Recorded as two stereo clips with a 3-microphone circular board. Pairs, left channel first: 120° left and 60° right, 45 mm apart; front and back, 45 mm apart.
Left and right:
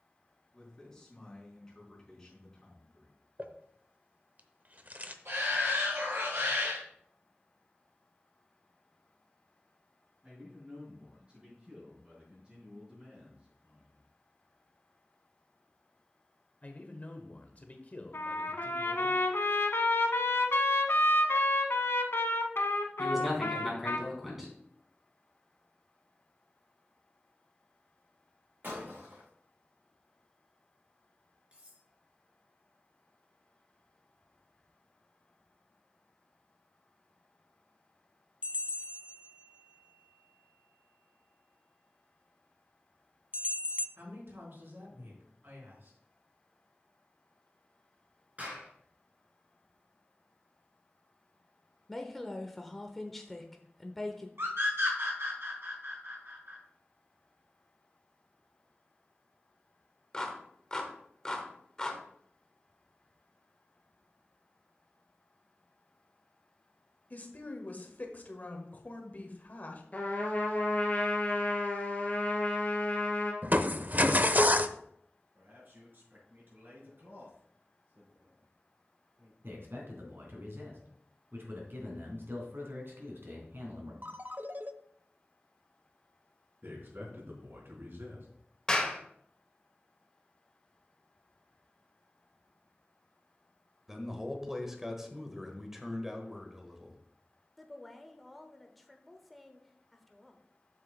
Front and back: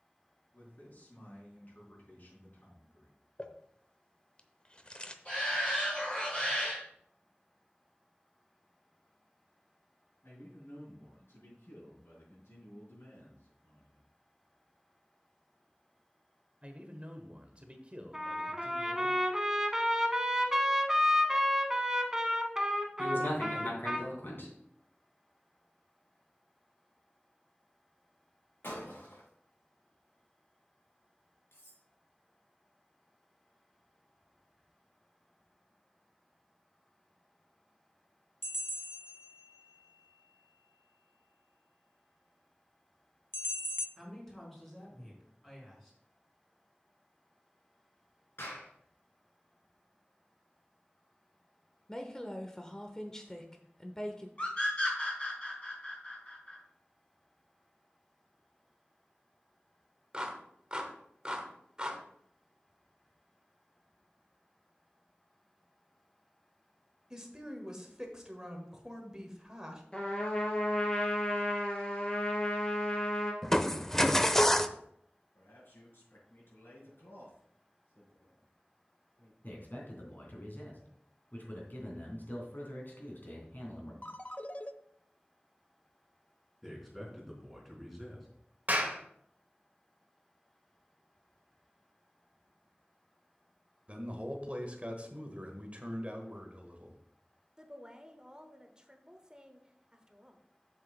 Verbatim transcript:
With this, my interpretation of the time period. I need to know more to be killed by the continual demands. I've even known one to be killed by the continual... He was nothing if not grandiloquent. How many times does that mean? I asked. Make a loaf a half inch thick and bake it. His theory was fixed around corned beef hash. Perhaps you expect me to lay the cloth. They expected the boy to resist, which would have given them still further excuse to handle him. They expected the boy to resist. Then the whole place got smoother and we turned outward a little. Slip away, all in a tremble, saying, after all,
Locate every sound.
0.5 s a man speaking: 40° left, 5 m
3.4 s crumpling: 50° right, 0.7 m
5.2 s a shout: 60° right, 3 m
10.2 s a man speaking: straight ahead, 4.5 m
16.6 s a man speaking: 140° left, 1.2 m
18.1 s a trumpet: 105° left, 0.8 m
23.0 s a man speaking: 20° left, 4.5 m
28.6 s breaking glass: 25° right, 5.5 m
31.5 s cutlery clinking: 5° left, 3 m
38.4 s a bell: 5° right, 0.5 m
44.0 s a woman speaking: 80° right, 4.5 m
48.4 s a clap: 10° right, 3.5 m
51.9 s a woman speaking: 40° left, 0.8 m
54.4 s a scream: 60° right, 4 m
60.1 s a clap: 165° left, 1.2 m
67.1 s a woman speaking: 110° left, 1.4 m
69.9 s a trumpet: 65° left, 3 m
73.4 s crushing: 75° right, 0.5 m
75.3 s a man speaking: 25° right, 5 m
79.4 s a man speaking: 40° right, 3 m
84.0 s a ringtone: 40° right, 0.6 m
86.6 s a man speaking: 85° right, 4 m
88.7 s a clap: 175° right, 1.5 m
93.9 s a man speaking: 140° right, 1.4 m
97.6 s a woman speaking: 150° right, 0.9 m